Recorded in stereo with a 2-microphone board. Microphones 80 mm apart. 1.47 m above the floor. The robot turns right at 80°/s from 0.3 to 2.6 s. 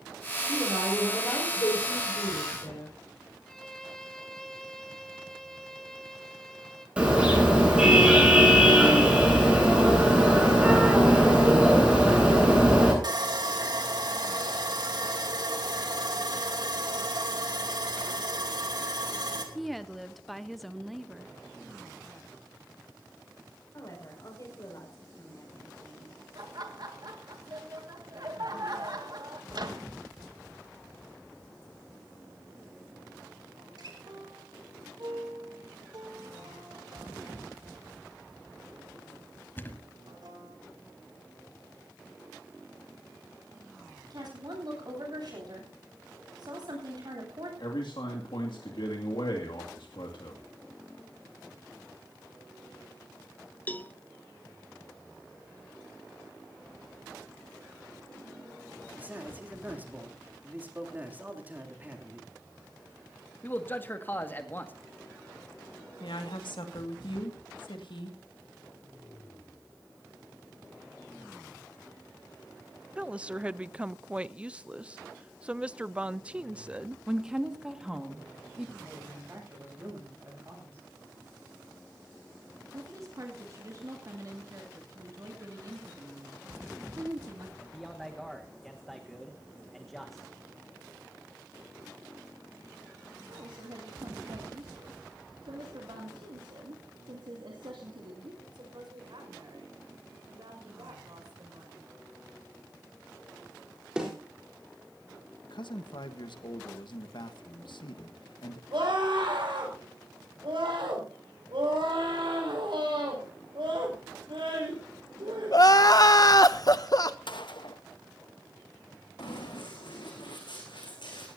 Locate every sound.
0.5 s a woman speaking: 40° right, 5.5 m; by 2.9 s 125° left, 5.5 m
3.5 s a violin: 5° left (ahead or behind), 1.8 m
7.0 s a car horn: 15° right (ahead or behind), 9.5 m
13.0 s sawing: 60° right (ahead or behind), 2.5 m
19.6 s a woman speaking: centre (ahead or behind), 0.9 m
23.7 s a woman speaking: 40° left (ahead or behind), 6 m
26.4 s laughter: 55° right (ahead or behind), 2 m
29.5 s a microwave: 60° right (ahead or behind), 1.5 m
33.6 s a guitar: 60° right (ahead or behind), 2.5 m
39.6 s a thud: 25° left (ahead or behind), 1.5 m
44.0 s a woman speaking: 60° right (ahead or behind), 9 m
47.6 s a man speaking: 80° left, 2.5 m
53.7 s a cowbell: 20° left (ahead or behind), 0.7 m
59.0 s a man speaking: 20° right (ahead or behind), 3 m
63.4 s a man speaking: 25° left (ahead or behind), 1.9 m
66.0 s a woman speaking: 85° left, 2 m
73.0 s a woman speaking: 15° right (ahead or behind), 0.5 m
77.1 s a woman speaking: 10° right (ahead or behind), 1.9 m
78.8 s a man speaking: 25° right (ahead or behind), 8.5 m
82.6 s a woman speaking: 45° right (ahead or behind), 2.5 m
87.6 s a man speaking: centre (ahead or behind), 1.3 m
93.3 s a woman speaking: 80° right, 2.5 m
98.5 s a woman speaking: 70° right (ahead or behind), 6 m
104.0 s a snare drum: 10° right (ahead or behind), 4 m
105.4 s a man speaking: 75° left (ahead or behind), 1.2 m
108.7 s a scream: 85° right, 5.5 m
115.5 s crying: 50° left (ahead or behind), 0.7 m
117.3 s a gunshot: 75° left (ahead or behind), 1.1 m
119.2 s running footsteps: 75° left (ahead or behind), 7 m